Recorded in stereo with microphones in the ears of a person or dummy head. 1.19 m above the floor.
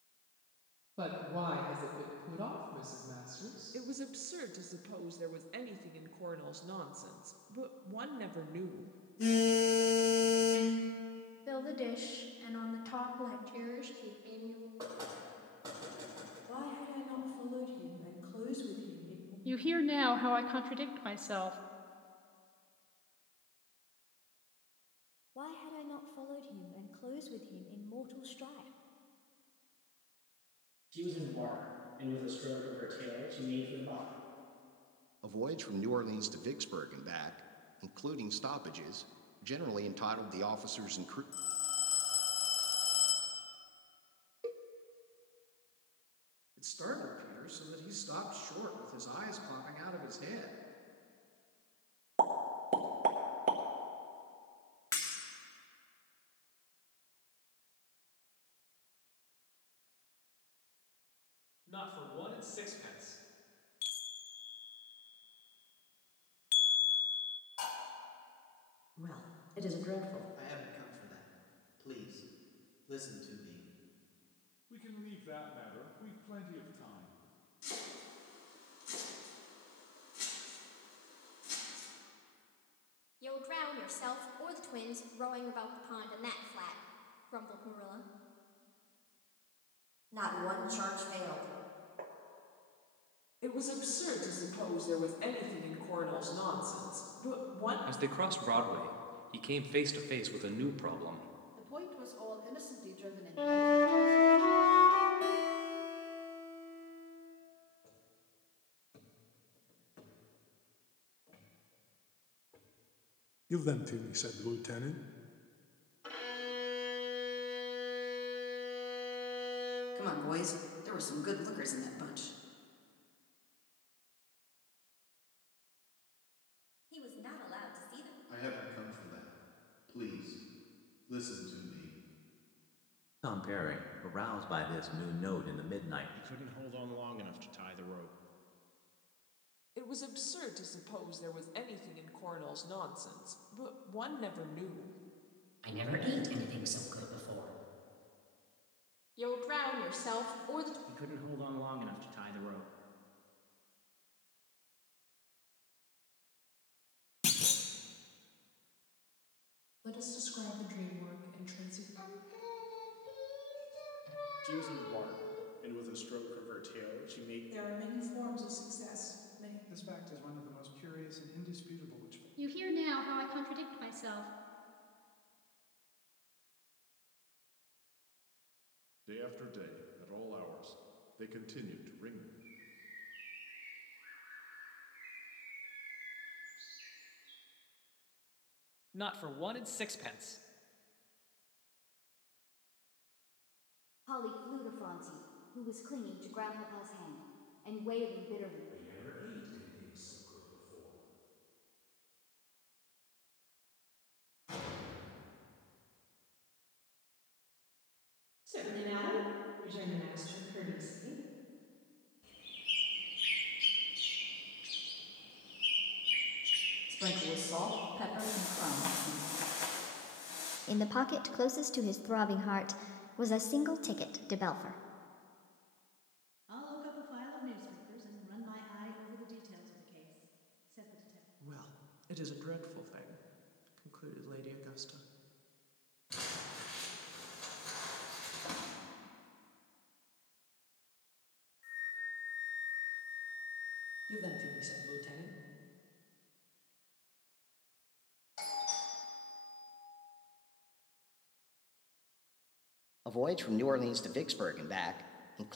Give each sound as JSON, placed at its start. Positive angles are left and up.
{"t": 1.0, "sound": "a woman speaking", "side_deg": -20, "distance_m": 1.7}
{"t": 3.7, "sound": "a woman speaking", "side_deg": -50, "distance_m": 0.5}
{"t": 9.2, "sound": "a phone buzzing", "side_deg": 80, "distance_m": 5.0}
{"t": 11.5, "sound": "a woman speaking", "side_deg": 25, "distance_m": 1.8}
{"t": 13.5, "sound": "a woman speaking", "side_deg": -50, "distance_m": 1.4}
{"t": 14.8, "sound": "knocking", "side_deg": -20, "distance_m": 5.5}
{"t": 16.5, "sound": "a woman speaking", "side_deg": 40, "distance_m": 3.5}
{"t": 19.4, "sound": "a woman speaking", "side_deg": -5, "distance_m": 0.7}
{"t": 25.4, "sound": "a woman speaking", "side_deg": 30, "distance_m": 0.9}
{"t": 30.9, "sound": "a man speaking", "side_deg": -50, "distance_m": 4.5}
{"t": 35.2, "sound": "a man speaking", "side_deg": -75, "distance_m": 0.6}
{"t": 41.3, "sound": "a phone ringing", "side_deg": 80, "distance_m": 2.5}
{"t": 44.4, "sound": "a cowbell", "side_deg": -20, "distance_m": 0.6}
{"t": 46.6, "sound": "a man speaking", "side_deg": -65, "distance_m": 1.2}
{"t": 52.2, "sound": "a pop", "side_deg": -50, "distance_m": 0.9}
{"t": 54.9, "sound": "breaking glass", "side_deg": 15, "distance_m": 2.5}
{"t": 61.7, "sound": "a man speaking", "side_deg": 40, "distance_m": 5.0}
{"t": 63.8, "sound": "a chime", "side_deg": 55, "distance_m": 0.5}
{"t": 67.6, "sound": "cutlery clinking", "side_deg": 60, "distance_m": 3.0}
{"t": 69.0, "sound": "a woman speaking", "side_deg": 10, "distance_m": 3.5}
{"t": 70.4, "sound": "a man speaking", "side_deg": 40, "distance_m": 4.0}
{"t": 74.7, "sound": "a man speaking", "side_deg": 40, "distance_m": 1.2}
{"t": 77.6, "sound": "chopping", "side_deg": 65, "distance_m": 6.0}
{"t": 83.2, "sound": "a woman speaking", "side_deg": 45, "distance_m": 1.3}
{"t": 90.1, "sound": "a woman speaking", "side_deg": -10, "distance_m": 4.0}
{"t": 92.0, "sound": "tapping", "side_deg": -45, "distance_m": 0.8}
{"t": 93.4, "sound": "a woman speaking", "side_deg": 45, "distance_m": 1.7}
{"t": 97.9, "sound": "a man speaking", "side_deg": -50, "distance_m": 0.9}
{"t": 101.6, "sound": "a woman speaking", "side_deg": -5, "distance_m": 2.0}
{"t": 103.4, "sound": "a flute", "side_deg": 30, "distance_m": 1.6}
{"t": 105.2, "sound": "a guitar", "side_deg": 15, "distance_m": 3.5}
{"t": 107.8, "sound": "footsteps", "side_deg": 60, "distance_m": 3.5}
{"t": 113.5, "sound": "a man speaking", "side_deg": 15, "distance_m": 0.6}
{"t": 116.0, "sound": "a violin", "side_deg": 5, "distance_m": 2.0}
{"t": 120.0, "sound": "a woman speaking", "side_deg": 60, "distance_m": 2.0}
{"t": 126.9, "sound": "a woman speaking", "side_deg": 70, "distance_m": 3.0}
{"t": 128.3, "sound": "a man speaking", "side_deg": 45, "distance_m": 2.5}
{"t": 133.2, "sound": "a man speaking", "side_deg": 20, "distance_m": 0.6}
{"t": 136.2, "sound": "a man speaking", "side_deg": -35, "distance_m": 0.7}
{"t": 139.8, "sound": "a woman speaking", "side_deg": 30, "distance_m": 1.0}
{"t": 145.6, "sound": "a woman speaking", "side_deg": -75, "distance_m": 2.0}
{"t": 149.2, "sound": "a woman speaking", "side_deg": 20, "distance_m": 1.4}
{"t": 150.9, "sound": "a man speaking", "side_deg": -65, "distance_m": 1.0}
{"t": 157.2, "sound": "a clunk", "side_deg": 30, "distance_m": 0.7}
{"t": 159.8, "sound": "a woman speaking", "side_deg": 55, "distance_m": 3.5}
{"t": 161.9, "sound": "singing", "side_deg": 30, "distance_m": 1.6}
{"t": 164.4, "sound": "a man speaking", "side_deg": 55, "distance_m": 1.6}
{"t": 167.5, "sound": "a woman speaking", "side_deg": 85, "distance_m": 5.5}
{"t": 169.7, "sound": "a man speaking", "side_deg": 55, "distance_m": 2.5}
{"t": 172.4, "sound": "a woman speaking", "side_deg": -55, "distance_m": 1.1}
{"t": 179.1, "sound": "a man speaking", "side_deg": -65, "distance_m": 1.1}
{"t": 182.4, "sound": "a bird", "side_deg": -10, "distance_m": 4.5}
{"t": 188.9, "sound": "a man speaking", "side_deg": 5, "distance_m": 0.5}
{"t": 194.1, "sound": "a woman speaking", "side_deg": 40, "distance_m": 1.1}
{"t": 198.7, "sound": "a woman speaking", "side_deg": 30, "distance_m": 4.0}
{"t": 204.5, "sound": "an explosion", "side_deg": 40, "distance_m": 3.0}
{"t": 208.5, "sound": "a woman speaking", "side_deg": -30, "distance_m": 3.5}
{"t": 212.2, "sound": "a bird", "side_deg": 60, "distance_m": 2.5}
{"t": 216.9, "sound": "a woman speaking", "side_deg": 5, "distance_m": 2.5}
{"t": 218.2, "sound": "a whoosh", "side_deg": 35, "distance_m": 3.0}
{"t": 220.7, "sound": "a woman speaking", "side_deg": 20, "distance_m": 0.6}
{"t": 226.5, "sound": "a woman speaking", "side_deg": -50, "distance_m": 1.8}
{"t": 231.4, "sound": "a woman speaking", "side_deg": -85, "distance_m": 1.0}
{"t": 236.1, "sound": "crumpling", "side_deg": 10, "distance_m": 6.0}
{"t": 241.6, "sound": "a flute", "side_deg": 65, "distance_m": 1.0}
{"t": 244.1, "sound": "a man speaking", "side_deg": 50, "distance_m": 2.5}
{"t": 248.4, "sound": "a doorbell", "side_deg": 60, "distance_m": 5.0}
{"t": 253.1, "sound": "a man speaking", "side_deg": 5, "distance_m": 0.6}